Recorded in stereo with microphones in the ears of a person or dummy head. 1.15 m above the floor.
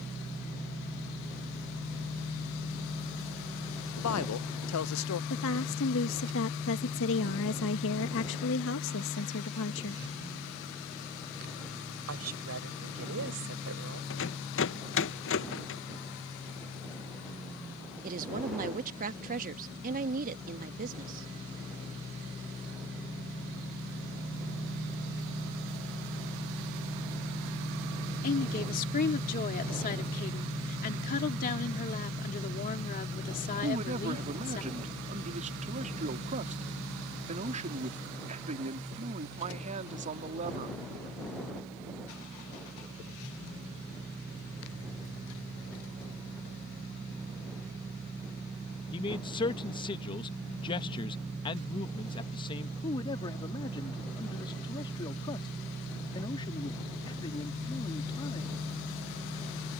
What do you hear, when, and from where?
4.0 s a woman speaking: 85° left
5.3 s a woman speaking: 65° left (ahead or behind)
12.1 s a woman speaking: 75° right (ahead or behind)
14.1 s a rattle: 60° left (ahead or behind)
18.0 s a woman speaking: 50° right (ahead or behind)
28.2 s a woman speaking: 45° left (ahead or behind)
33.6 s a man speaking: 35° right (ahead or behind)
39.4 s a woman speaking: 35° right (ahead or behind)
48.9 s a man speaking: 25° left (ahead or behind)
52.8 s a man speaking: 25° left (ahead or behind)